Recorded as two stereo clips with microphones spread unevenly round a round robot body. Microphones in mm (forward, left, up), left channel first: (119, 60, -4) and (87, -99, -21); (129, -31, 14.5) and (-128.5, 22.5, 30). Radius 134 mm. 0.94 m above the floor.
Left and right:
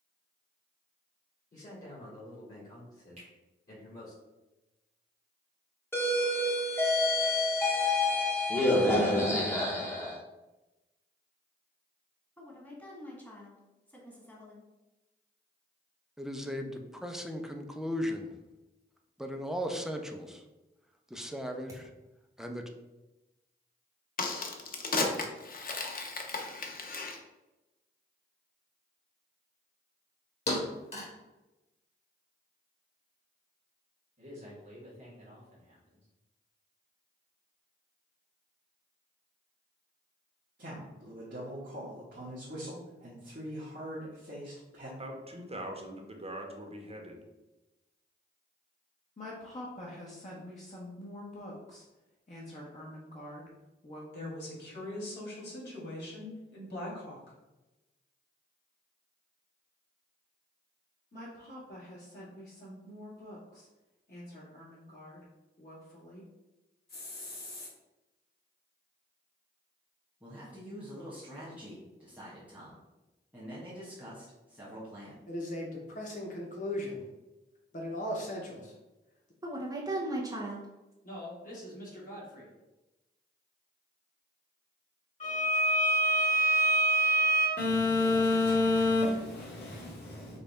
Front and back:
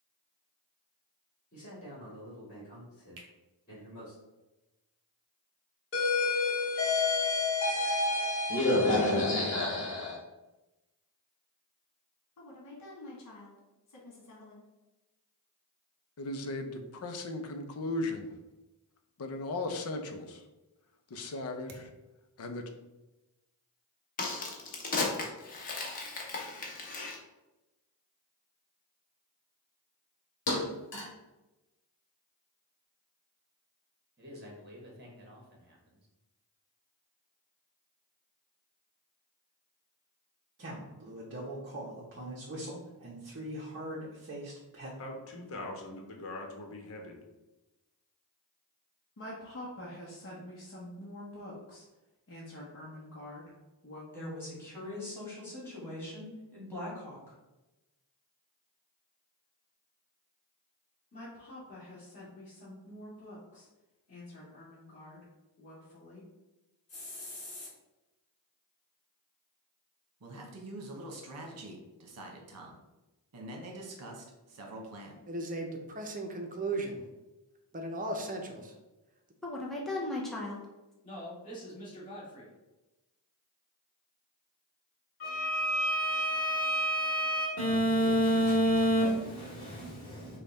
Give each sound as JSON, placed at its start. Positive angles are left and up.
{"t": 1.5, "sound": "a man speaking", "azimuth_deg": 45, "distance_m": 2.0}
{"t": 3.2, "sound": "a finger snap", "azimuth_deg": -155, "distance_m": 1.0}
{"t": 5.9, "sound": "a doorbell", "azimuth_deg": 0, "distance_m": 1.2}
{"t": 12.4, "sound": "a woman speaking", "azimuth_deg": 5, "distance_m": 1.5}
{"t": 16.2, "sound": "a man speaking", "azimuth_deg": -20, "distance_m": 0.6}
{"t": 21.7, "sound": "a thud", "azimuth_deg": -175, "distance_m": 0.5}
{"t": 24.2, "sound": "a crack", "azimuth_deg": 50, "distance_m": 0.8}
{"t": 30.5, "sound": "a thud", "azimuth_deg": 35, "distance_m": 2.0}
{"t": 34.2, "sound": "a man speaking", "azimuth_deg": -145, "distance_m": 1.4}
{"t": 40.6, "sound": "a man speaking", "azimuth_deg": -145, "distance_m": 0.9}
{"t": 45.0, "sound": "a man speaking", "azimuth_deg": -50, "distance_m": 1.0}
{"t": 49.2, "sound": "a woman speaking", "azimuth_deg": 30, "distance_m": 1.1}
{"t": 54.1, "sound": "a woman speaking", "azimuth_deg": 70, "distance_m": 2.0}
{"t": 61.1, "sound": "a woman speaking", "azimuth_deg": 50, "distance_m": 2.0}
{"t": 66.9, "sound": "a hiss", "azimuth_deg": 55, "distance_m": 2.0}
{"t": 70.2, "sound": "a man speaking", "azimuth_deg": 180, "distance_m": 1.1}
{"t": 75.3, "sound": "a man speaking", "azimuth_deg": 115, "distance_m": 0.7}
{"t": 79.4, "sound": "a woman speaking", "azimuth_deg": -95, "distance_m": 0.7}
{"t": 81.0, "sound": "a man speaking", "azimuth_deg": 45, "distance_m": 2.0}
{"t": 85.2, "sound": "a violin", "azimuth_deg": 35, "distance_m": 2.5}
{"t": 87.6, "sound": "a phone buzzing", "azimuth_deg": 60, "distance_m": 1.8}